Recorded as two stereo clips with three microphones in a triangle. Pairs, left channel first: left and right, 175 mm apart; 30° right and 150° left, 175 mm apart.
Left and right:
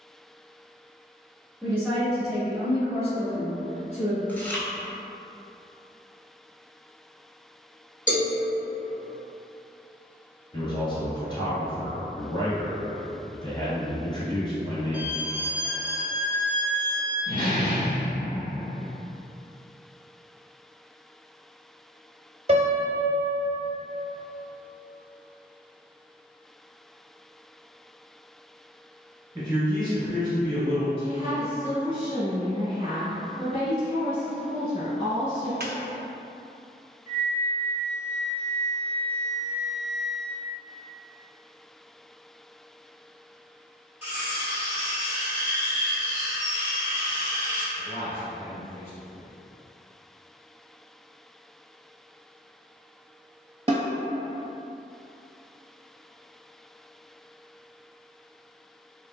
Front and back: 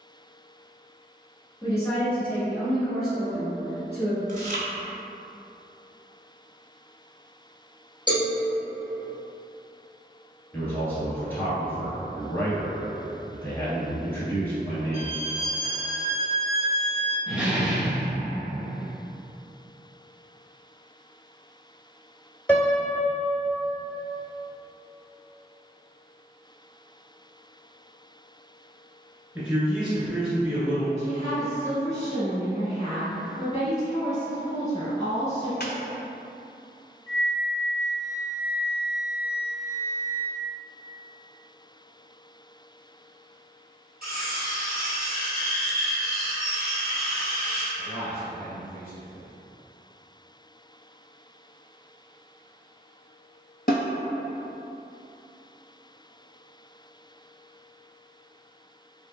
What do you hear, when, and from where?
1.6 s a woman speaking: 50° right, 1.4 m; by 4.2 s 80° left, 1.6 m
4.3 s chewing: 165° left, 0.6 m
8.1 s a cowbell: 95° left, 2.0 m
10.5 s a man speaking: 40° left, 1.4 m
14.9 s a violin: 165° right, 0.6 m
17.3 s a door slam: 75° left, 0.8 m
22.5 s a piano: 105° right, 1.1 m
29.4 s a man speaking: 130° right, 1.7 m
31.0 s a woman speaking: 50° right, 1.7 m
35.6 s a squeak: 60° right, 0.6 m
37.1 s a flute: 40° left, 0.7 m
44.0 s cutlery clinking: 135° left, 1.7 m
47.8 s a man speaking: 30° left, 1.5 m
53.7 s a snare drum: 40° right, 0.9 m